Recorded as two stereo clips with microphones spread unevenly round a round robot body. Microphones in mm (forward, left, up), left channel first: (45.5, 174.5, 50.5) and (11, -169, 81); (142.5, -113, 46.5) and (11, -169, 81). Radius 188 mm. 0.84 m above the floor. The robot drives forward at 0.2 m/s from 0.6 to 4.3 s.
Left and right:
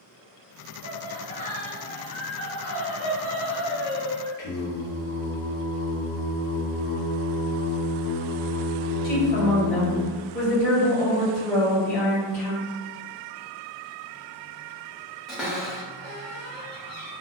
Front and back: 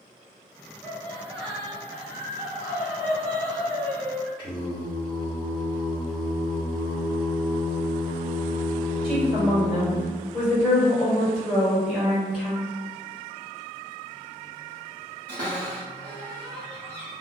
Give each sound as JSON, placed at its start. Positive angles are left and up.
{"t": 0.8, "sound": "laughter", "azimuth_deg": 70, "distance_m": 0.9}
{"t": 4.4, "sound": "singing", "azimuth_deg": 120, "distance_m": 1.1}
{"t": 9.0, "sound": "a woman speaking", "azimuth_deg": 175, "distance_m": 1.8}
{"t": 15.3, "sound": "a cupboard door", "azimuth_deg": 175, "distance_m": 0.5}